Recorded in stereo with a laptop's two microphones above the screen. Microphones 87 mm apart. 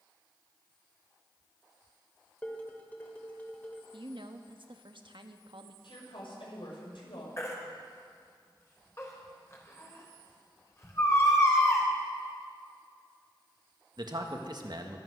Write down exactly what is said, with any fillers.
You know, it's the first time you've called me. Care costs anywhere from two dollars. The talk with this man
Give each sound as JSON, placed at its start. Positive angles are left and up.
{"t": 2.4, "sound": "dishes clattering", "side_deg": 15, "distance_m": 2.5}
{"t": 3.9, "sound": "a woman speaking", "side_deg": -70, "distance_m": 1.3}
{"t": 5.8, "sound": "a woman speaking", "side_deg": 70, "distance_m": 5.5}
{"t": 7.4, "sound": "a baby crying", "side_deg": 30, "distance_m": 3.5}
{"t": 14.0, "sound": "a man speaking", "side_deg": -55, "distance_m": 1.8}